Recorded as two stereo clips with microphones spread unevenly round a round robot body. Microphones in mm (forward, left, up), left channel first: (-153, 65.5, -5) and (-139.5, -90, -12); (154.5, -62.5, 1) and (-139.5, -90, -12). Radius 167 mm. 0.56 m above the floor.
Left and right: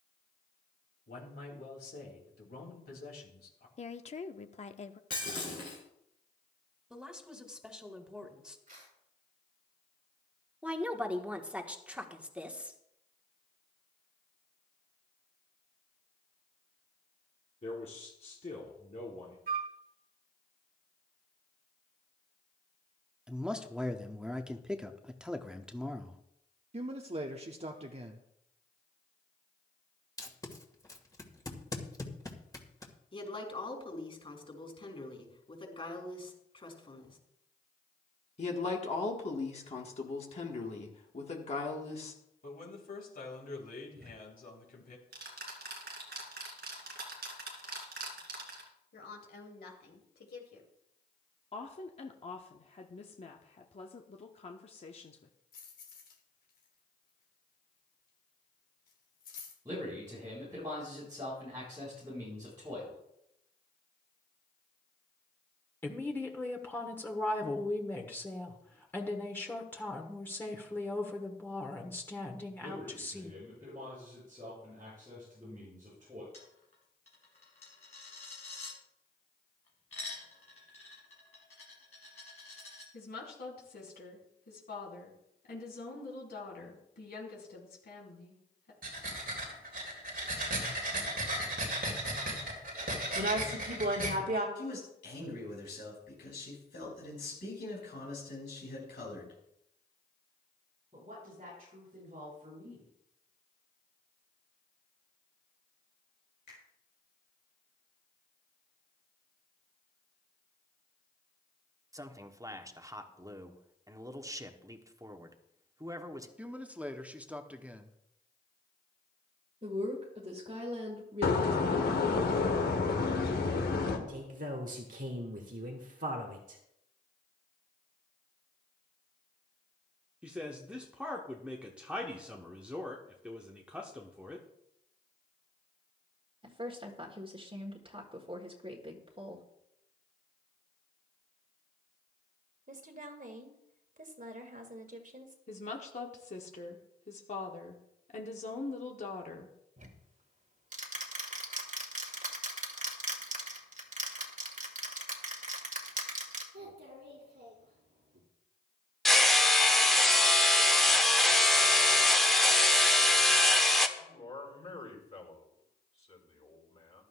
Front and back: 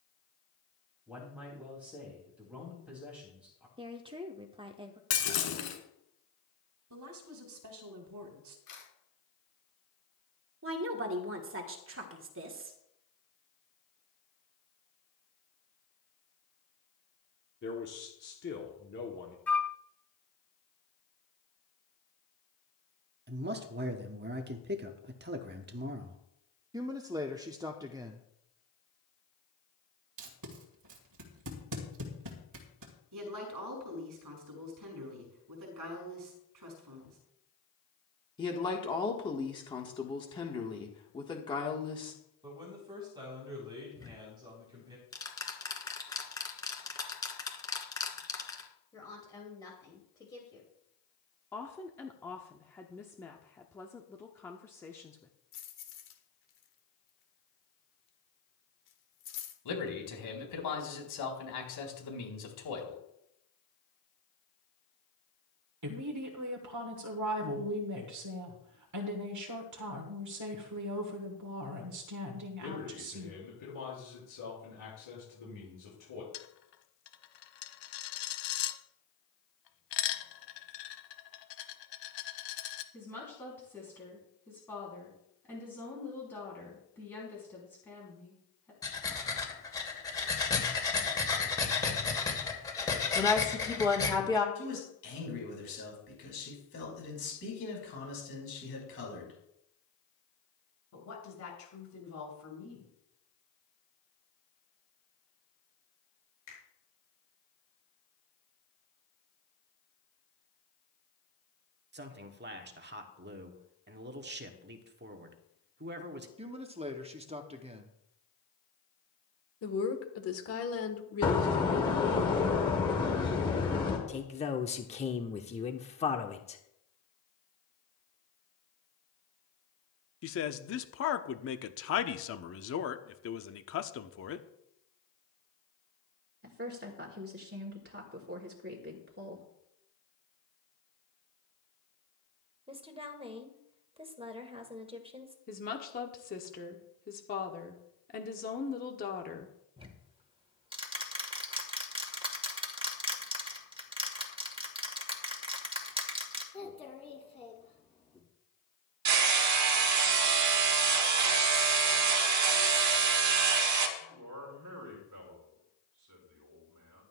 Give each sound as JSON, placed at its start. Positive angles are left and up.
{"t": 1.1, "sound": "a man speaking", "azimuth_deg": 100, "distance_m": 3.0}
{"t": 3.8, "sound": "a woman speaking", "azimuth_deg": 120, "distance_m": 0.8}
{"t": 5.1, "sound": "breaking glass", "azimuth_deg": 30, "distance_m": 2.0}
{"t": 6.9, "sound": "a woman speaking", "azimuth_deg": -170, "distance_m": 2.5}
{"t": 8.7, "sound": "a camera shutter", "azimuth_deg": -20, "distance_m": 4.5}
{"t": 10.6, "sound": "a woman speaking", "azimuth_deg": -160, "distance_m": 1.6}
{"t": 17.6, "sound": "a man speaking", "azimuth_deg": 50, "distance_m": 1.3}
{"t": 19.5, "sound": "a flute", "azimuth_deg": -80, "distance_m": 0.8}
{"t": 23.3, "sound": "a man speaking", "azimuth_deg": -165, "distance_m": 0.9}
{"t": 26.7, "sound": "a man speaking", "azimuth_deg": -105, "distance_m": 0.8}
{"t": 30.2, "sound": "tape being pulled", "azimuth_deg": 165, "distance_m": 2.0}
{"t": 33.1, "sound": "a man speaking", "azimuth_deg": 145, "distance_m": 5.5}
{"t": 38.4, "sound": "a man speaking", "azimuth_deg": 75, "distance_m": 1.5}
{"t": 42.4, "sound": "a man speaking", "azimuth_deg": 110, "distance_m": 4.0}
{"t": 44.0, "sound": "ticking", "azimuth_deg": -70, "distance_m": 2.5}
{"t": 48.9, "sound": "a woman speaking", "azimuth_deg": 85, "distance_m": 3.0}
{"t": 51.5, "sound": "a woman speaking", "azimuth_deg": 85, "distance_m": 0.7}
{"t": 55.5, "sound": "keys jangling", "azimuth_deg": 55, "distance_m": 1.2}
{"t": 59.6, "sound": "a man speaking", "azimuth_deg": -10, "distance_m": 4.5}
{"t": 65.8, "sound": "a woman speaking", "azimuth_deg": 170, "distance_m": 1.5}
{"t": 72.6, "sound": "a man speaking", "azimuth_deg": -5, "distance_m": 8.0}
{"t": 76.3, "sound": "a dropped coin", "azimuth_deg": 25, "distance_m": 1.0}
{"t": 82.9, "sound": "a woman speaking", "azimuth_deg": 90, "distance_m": 4.0}
{"t": 88.8, "sound": "breathing", "azimuth_deg": -75, "distance_m": 2.5}
{"t": 93.2, "sound": "a woman speaking", "azimuth_deg": -70, "distance_m": 3.5}
{"t": 94.5, "sound": "a man speaking", "azimuth_deg": 60, "distance_m": 5.0}
{"t": 100.9, "sound": "a woman speaking", "azimuth_deg": -15, "distance_m": 8.0}
{"t": 106.5, "sound": "a finger snap", "azimuth_deg": 45, "distance_m": 7.0}
{"t": 111.9, "sound": "a man speaking", "azimuth_deg": -140, "distance_m": 1.2}
{"t": 116.4, "sound": "a man speaking", "azimuth_deg": -145, "distance_m": 1.0}
{"t": 119.6, "sound": "a woman speaking", "azimuth_deg": -25, "distance_m": 1.7}
{"t": 121.2, "sound": "a door slam", "azimuth_deg": 80, "distance_m": 1.3}
{"t": 124.1, "sound": "a man speaking", "azimuth_deg": -60, "distance_m": 1.1}
{"t": 130.2, "sound": "a man speaking", "azimuth_deg": -5, "distance_m": 0.8}
{"t": 136.4, "sound": "a woman speaking", "azimuth_deg": -130, "distance_m": 1.6}
{"t": 142.7, "sound": "a woman speaking", "azimuth_deg": -105, "distance_m": 1.8}
{"t": 145.5, "sound": "a woman speaking", "azimuth_deg": 60, "distance_m": 1.1}
{"t": 149.8, "sound": "ticking", "azimuth_deg": -105, "distance_m": 1.9}
{"t": 156.5, "sound": "a child speaking", "azimuth_deg": -65, "distance_m": 4.5}
{"t": 159.1, "sound": "hammering", "azimuth_deg": -175, "distance_m": 1.2}
{"t": 164.0, "sound": "a man speaking", "azimuth_deg": 140, "distance_m": 5.0}